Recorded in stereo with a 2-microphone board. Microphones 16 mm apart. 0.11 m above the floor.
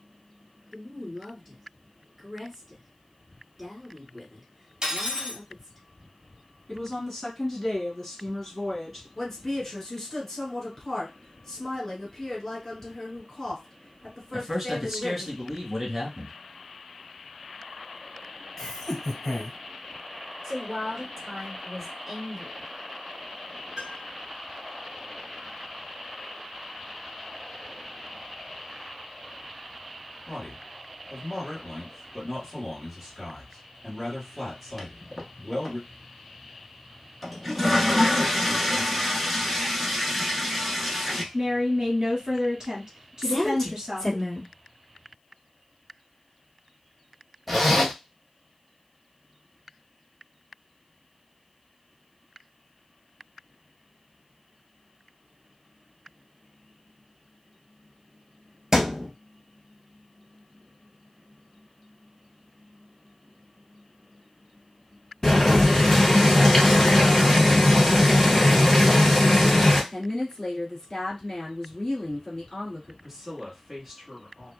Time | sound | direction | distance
0.7 | a woman speaking | 10° right (ahead or behind) | 1.7 m
4.8 | cutlery clinking | 45° right (ahead or behind) | 1.5 m
6.7 | a woman speaking | 5° right (ahead or behind) | 1.2 m
9.2 | a woman speaking | 25° left (ahead or behind) | 1.6 m
14.3 | a man speaking | 15° right (ahead or behind) | 1.1 m
18.6 | laughter | 25° left (ahead or behind) | 1.2 m
20.4 | a woman speaking | 25° right (ahead or behind) | 1.8 m
23.8 | a piano | 30° right (ahead or behind) | 1.4 m
30.3 | a man speaking | 5° right (ahead or behind) | 1.9 m
34.8 | a toilet flushing | 5° right (ahead or behind) | 0.8 m
41.3 | a woman speaking | 40° right (ahead or behind) | 1.3 m
43.2 | a woman speaking | 10° left (ahead or behind) | 1.1 m
47.5 | a zipper | 5° right (ahead or behind) | 1.2 m
58.7 | a thud | 30° right (ahead or behind) | 0.8 m
65.2 | boiling | 20° left (ahead or behind) | 1.9 m
69.9 | a woman speaking | 30° left (ahead or behind) | 1.4 m
73.0 | a woman speaking | 10° right (ahead or behind) | 1.5 m